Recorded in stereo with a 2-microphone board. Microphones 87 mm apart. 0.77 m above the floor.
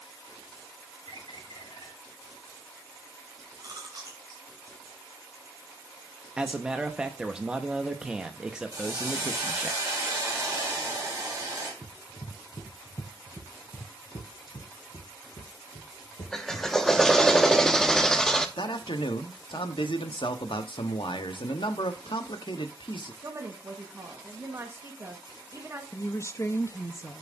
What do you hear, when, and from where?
1.1 s a bird: 60° left (ahead or behind), 2 m
3.6 s chewing: 45° right (ahead or behind), 3.5 m
6.4 s a man speaking: 10° right (ahead or behind), 0.9 m
8.7 s a hiss: 30° right (ahead or behind), 4.5 m
11.8 s running footsteps: 5° right (ahead or behind), 1.2 m; by 17.1 s 75° left (ahead or behind), 3 m
16.3 s a drill: 5° left (ahead or behind), 0.8 m
18.6 s a man speaking: 65° left (ahead or behind), 0.9 m
23.2 s a woman speaking: 30° right (ahead or behind), 1.0 m
25.9 s a woman speaking: 35° left (ahead or behind), 0.6 m